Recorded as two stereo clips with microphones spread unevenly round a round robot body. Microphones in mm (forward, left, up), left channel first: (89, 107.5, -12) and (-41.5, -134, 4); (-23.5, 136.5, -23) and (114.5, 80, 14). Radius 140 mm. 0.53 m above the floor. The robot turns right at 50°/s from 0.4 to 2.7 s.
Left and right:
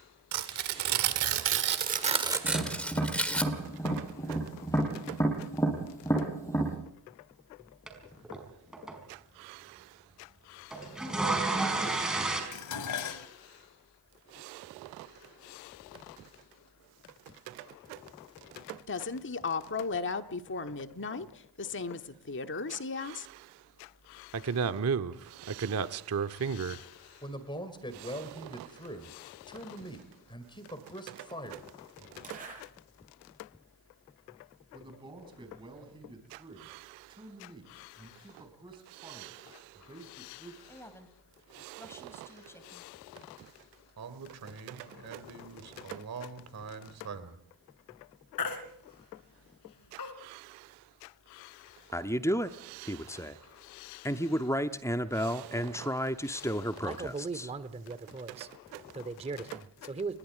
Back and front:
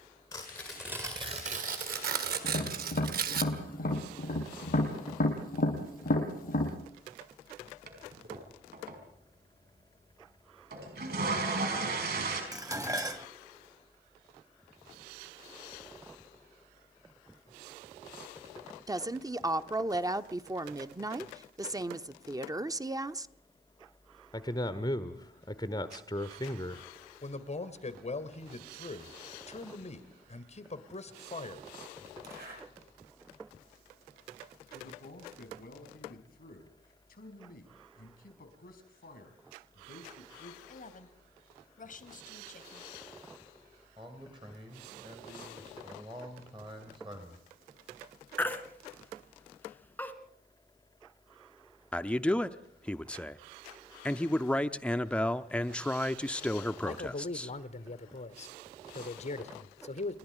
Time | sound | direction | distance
0.3 | tearing paper | 135° right | 1.8 m
2.4 | tapping | 130° left | 5.5 m
7.9 | a toilet flushing | 30° right | 5 m
12.5 | dishes clattering | 45° left | 1.8 m
18.9 | a woman speaking | 50° left | 1.1 m
24.3 | a man speaking | 145° right | 1.0 m
27.2 | a man speaking | 135° left | 2 m
32.2 | a zipper | 60° right | 10 m
34.7 | a man speaking | 170° left | 4.5 m
40.7 | a woman speaking | 140° left | 3 m
44.0 | a man speaking | 100° right | 3 m
48.4 | a baby crying | 80° left | 2.5 m
51.9 | a man speaking | 120° left | 0.6 m
56.8 | a man speaking | 175° left | 1.1 m